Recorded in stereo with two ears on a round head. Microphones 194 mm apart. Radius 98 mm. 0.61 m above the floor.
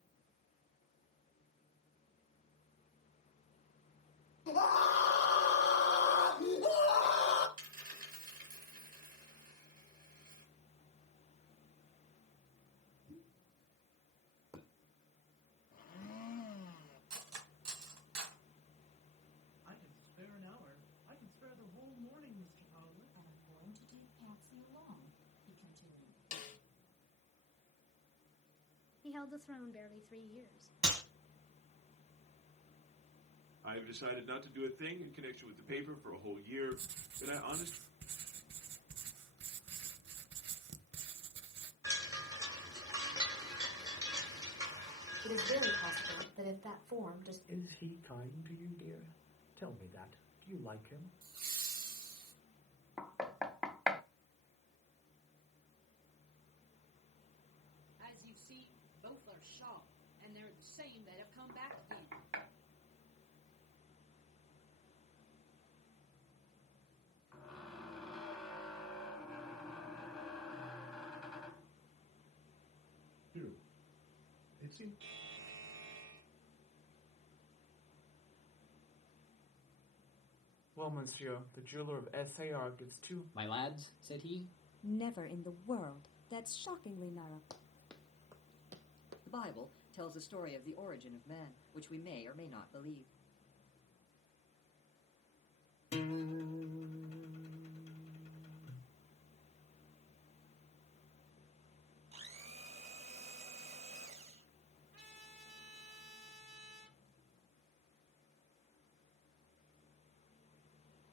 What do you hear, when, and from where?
4.5 s a scream: 45° left (ahead or behind), 1.6 m
7.6 s a dropped coin: 40° right (ahead or behind), 3.5 m
13.1 s a pop: 15° right (ahead or behind), 2 m
15.7 s a blender: 45° left (ahead or behind), 0.7 m
17.1 s cutlery clinking: 85° right, 2 m
19.6 s a woman speaking: 60° right (ahead or behind), 2.5 m
23.1 s a woman speaking: 30° right (ahead or behind), 3.5 m
26.3 s a snare drum: 35° left (ahead or behind), 1.1 m
29.0 s a woman speaking: centre (ahead or behind), 0.8 m
30.8 s a clap: 70° right (ahead or behind), 3 m
33.6 s a man speaking: 50° right (ahead or behind), 1.5 m
36.7 s writing: 55° right (ahead or behind), 0.6 m
41.8 s a chime: 15° right (ahead or behind), 1.9 m
45.2 s a woman speaking: 50° right (ahead or behind), 3.5 m
47.5 s a man speaking: 10° left (ahead or behind), 1.6 m
51.2 s laughter: 45° right (ahead or behind), 1.1 m
53.0 s knocking: centre (ahead or behind), 0.6 m
58.0 s a woman speaking: 45° right (ahead or behind), 1.5 m
61.5 s knocking: 55° right (ahead or behind), 1.2 m
67.3 s a squeak: centre (ahead or behind), 2 m
73.3 s a man speaking: 45° right (ahead or behind), 1.8 m
75.0 s a buzzer: 65° right (ahead or behind), 1.0 m
80.8 s a woman speaking: 10° left (ahead or behind), 1.5 m
83.3 s a man speaking: 25° left (ahead or behind), 1.1 m
84.8 s a woman speaking: 25° left (ahead or behind), 0.6 m
87.5 s running footsteps: 20° left (ahead or behind), 1.1 m; by 89.2 s 50° right (ahead or behind), 1.0 m
89.3 s a woman speaking: 25° left (ahead or behind), 0.6 m
95.9 s a guitar: 30° left (ahead or behind), 1.3 m
102.1 s a blender: 30° right (ahead or behind), 0.9 m
104.9 s a trumpet: 60° right (ahead or behind), 4 m